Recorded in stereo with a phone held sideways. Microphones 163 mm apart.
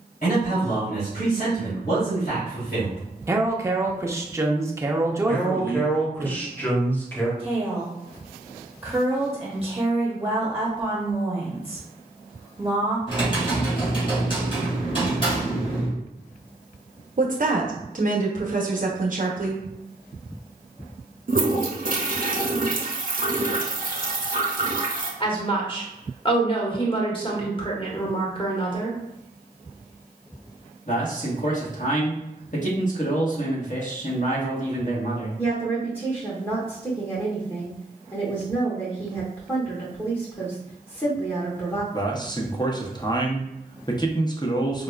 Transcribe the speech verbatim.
Anna Pavlovna's presentiment was in fact fulfilled. Carol, Carol, Christians, Carol, joyfully. Carol, Carol, Christians, Carol. Kale, curled and carried well up on loins. Long. What's that? Demanded Professor Zeppelin sharply. As much. Oh no, he muttered some impertinent remark or another. Thus, in course of time, the kittens could all swim and fish and rivaled even their mother. He had the reputation of not sticking at anything, and it was known that he had plundered a police post simply out of bravado. Thus, in course of time, the kittens could all swim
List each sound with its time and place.
0.2 s a man speaking: 55° left (ahead or behind), 1.9 m
3.3 s a man speaking: 15° right (ahead or behind), 0.5 m
5.3 s a man speaking: 10° left (ahead or behind), 1.1 m
7.4 s a woman speaking: 15° right (ahead or behind), 0.7 m
13.1 s typing on a keyboard: 30° left (ahead or behind), 1.9 m
17.2 s a woman speaking: 55° right (ahead or behind), 0.8 m
21.3 s a toilet flushing: 60° right (ahead or behind), 0.7 m
25.2 s a woman speaking: 30° left (ahead or behind), 1.1 m
30.9 s a man speaking: 50° left (ahead or behind), 1.1 m
35.4 s a woman speaking: 10° left (ahead or behind), 0.9 m
41.9 s a man speaking: 25° left (ahead or behind), 0.7 m